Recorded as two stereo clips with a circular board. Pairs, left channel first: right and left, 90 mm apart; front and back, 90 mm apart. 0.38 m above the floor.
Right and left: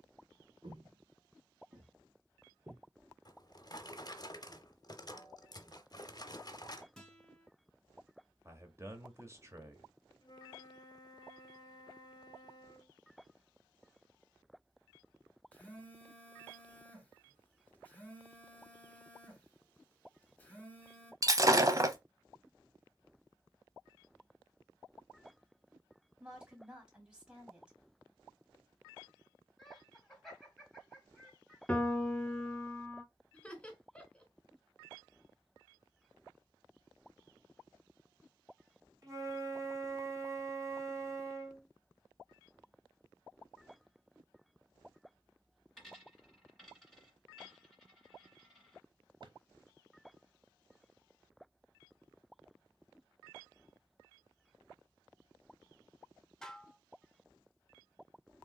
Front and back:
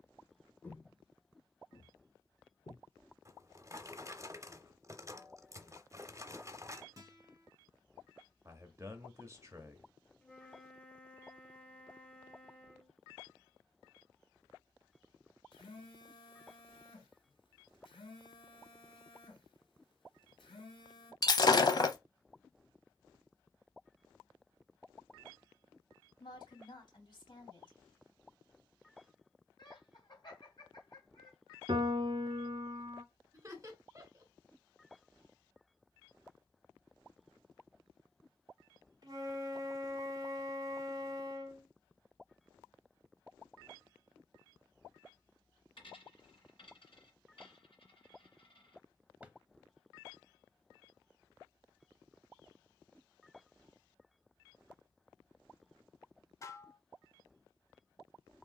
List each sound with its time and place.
0.6 s footsteps: 70° left, 1.1 m; by 2.8 s 25° left, 1.9 m
3.2 s a drawer: 130° right, 0.6 m
7.0 s a guitar: 170° right, 1.6 m
8.4 s a man speaking: 135° left, 1.1 m
10.2 s a flute: 75° right, 0.8 m
15.5 s a phone buzzing: 15° right, 1.9 m
21.2 s breaking glass: 40° left, 0.7 m
26.2 s a woman speaking: 10° left, 2.5 m
29.6 s laughter: straight ahead, 3 m
31.7 s a piano: 165° right, 0.6 m
33.3 s laughter: 160° right, 1.3 m
39.0 s a flute: 135° left, 2 m
45.8 s a dropped coin: 5° right, 2.5 m
49.2 s a drawer: 105° left, 0.8 m
56.4 s dishes clattering: 15° right, 0.6 m